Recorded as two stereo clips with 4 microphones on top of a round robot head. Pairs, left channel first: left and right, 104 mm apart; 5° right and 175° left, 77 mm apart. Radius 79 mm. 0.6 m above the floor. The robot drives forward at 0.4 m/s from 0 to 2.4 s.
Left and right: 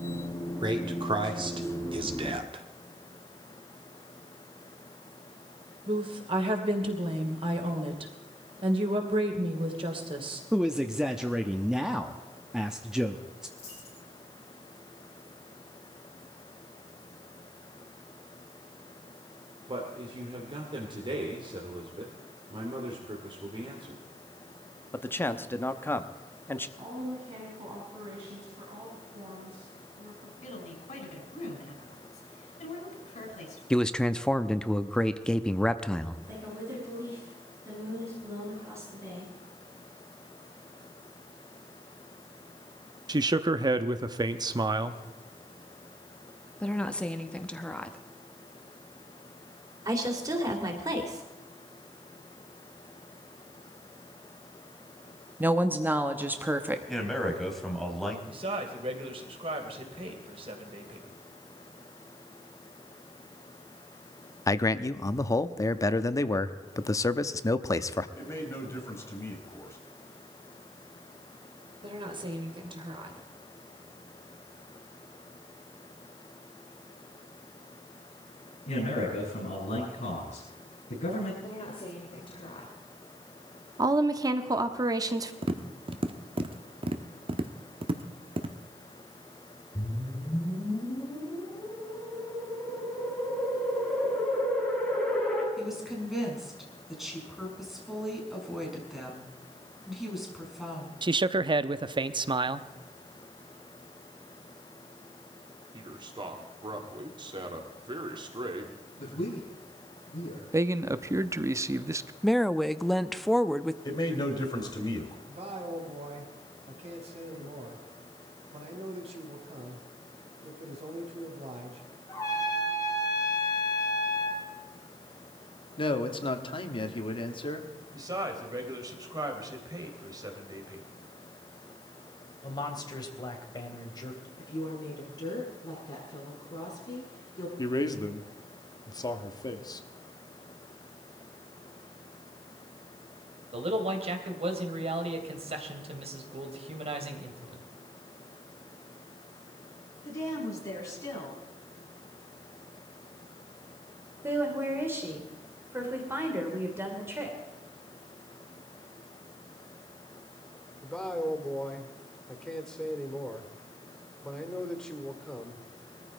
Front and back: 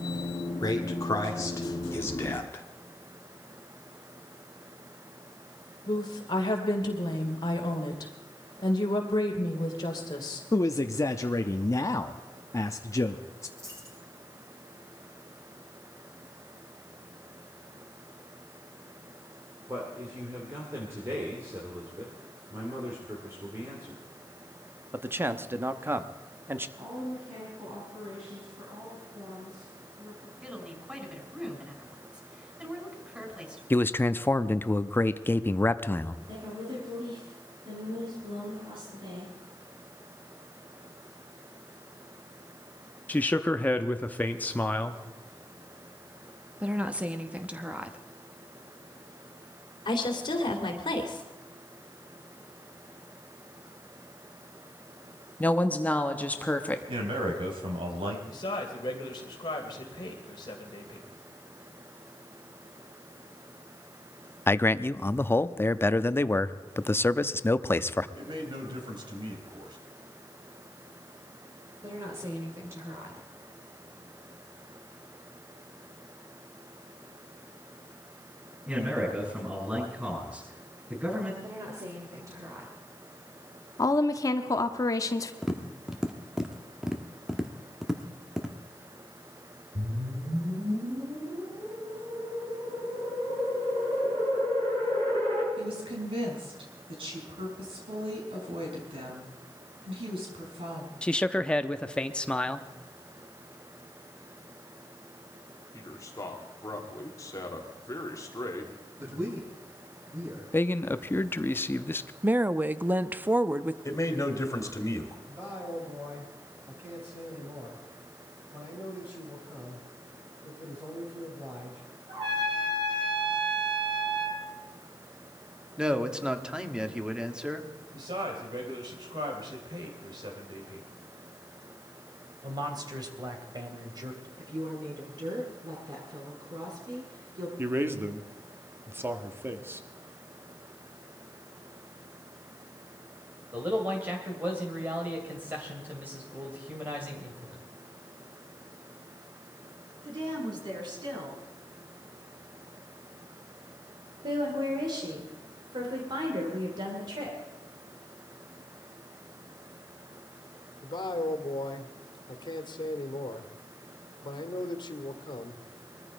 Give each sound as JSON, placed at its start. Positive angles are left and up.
{"t": 0.6, "sound": "a man speaking", "azimuth_deg": -50, "distance_m": 2.0}
{"t": 5.9, "sound": "a woman speaking", "azimuth_deg": -50, "distance_m": 2.5}
{"t": 10.5, "sound": "a man speaking", "azimuth_deg": -10, "distance_m": 0.8}
{"t": 13.6, "sound": "a dropped coin", "azimuth_deg": 120, "distance_m": 8.0}
{"t": 19.7, "sound": "a man speaking", "azimuth_deg": -125, "distance_m": 2.5}
{"t": 24.9, "sound": "a man speaking", "azimuth_deg": 140, "distance_m": 1.0}
{"t": 26.8, "sound": "a woman speaking", "azimuth_deg": -135, "distance_m": 5.5}
{"t": 30.4, "sound": "a woman speaking", "azimuth_deg": 100, "distance_m": 5.5}
{"t": 33.7, "sound": "a man speaking", "azimuth_deg": 15, "distance_m": 0.6}
{"t": 36.3, "sound": "a woman speaking", "azimuth_deg": -155, "distance_m": 10.0}
{"t": 43.1, "sound": "a man speaking", "azimuth_deg": -65, "distance_m": 0.7}
{"t": 46.6, "sound": "a woman speaking", "azimuth_deg": 145, "distance_m": 1.1}
{"t": 49.9, "sound": "a woman speaking", "azimuth_deg": -30, "distance_m": 2.5}
{"t": 55.4, "sound": "a woman speaking", "azimuth_deg": -45, "distance_m": 1.0}
{"t": 56.9, "sound": "a man speaking", "azimuth_deg": 180, "distance_m": 3.5}
{"t": 58.3, "sound": "a man speaking", "azimuth_deg": -50, "distance_m": 2.5}
{"t": 64.5, "sound": "a man speaking", "azimuth_deg": 45, "distance_m": 0.7}
{"t": 68.2, "sound": "a man speaking", "azimuth_deg": 155, "distance_m": 4.0}
{"t": 71.8, "sound": "a woman speaking", "azimuth_deg": -130, "distance_m": 3.0}
{"t": 78.7, "sound": "a man speaking", "azimuth_deg": 100, "distance_m": 7.5}
{"t": 81.4, "sound": "a woman speaking", "azimuth_deg": 125, "distance_m": 3.0}
{"t": 83.8, "sound": "a woman speaking", "azimuth_deg": -40, "distance_m": 1.1}
{"t": 85.4, "sound": "tapping", "azimuth_deg": -105, "distance_m": 1.2}
{"t": 89.8, "sound": "a whoosh", "azimuth_deg": 170, "distance_m": 6.0}
{"t": 95.6, "sound": "a woman speaking", "azimuth_deg": 180, "distance_m": 5.5}
{"t": 101.0, "sound": "a man speaking", "azimuth_deg": -80, "distance_m": 0.7}
{"t": 105.7, "sound": "a man speaking", "azimuth_deg": -50, "distance_m": 2.0}
{"t": 109.0, "sound": "a man speaking", "azimuth_deg": 115, "distance_m": 6.5}
{"t": 110.5, "sound": "a man speaking", "azimuth_deg": -50, "distance_m": 0.7}
{"t": 112.2, "sound": "a woman speaking", "azimuth_deg": 175, "distance_m": 0.6}
{"t": 113.8, "sound": "a man speaking", "azimuth_deg": 40, "distance_m": 2.0}
{"t": 115.3, "sound": "a man speaking", "azimuth_deg": -115, "distance_m": 5.0}
{"t": 122.1, "sound": "a trumpet", "azimuth_deg": 150, "distance_m": 5.0}
{"t": 125.8, "sound": "a man speaking", "azimuth_deg": 95, "distance_m": 1.7}
{"t": 127.9, "sound": "a man speaking", "azimuth_deg": -145, "distance_m": 3.5}
{"t": 132.4, "sound": "a man speaking", "azimuth_deg": 140, "distance_m": 3.0}
{"t": 134.4, "sound": "a woman speaking", "azimuth_deg": 140, "distance_m": 9.5}
{"t": 137.6, "sound": "a man speaking", "azimuth_deg": 125, "distance_m": 1.5}
{"t": 143.5, "sound": "a man speaking", "azimuth_deg": -115, "distance_m": 3.0}
{"t": 150.0, "sound": "a woman speaking", "azimuth_deg": 150, "distance_m": 7.0}
{"t": 154.2, "sound": "a woman speaking", "azimuth_deg": -155, "distance_m": 3.0}
{"t": 160.8, "sound": "a man speaking", "azimuth_deg": 5, "distance_m": 1.9}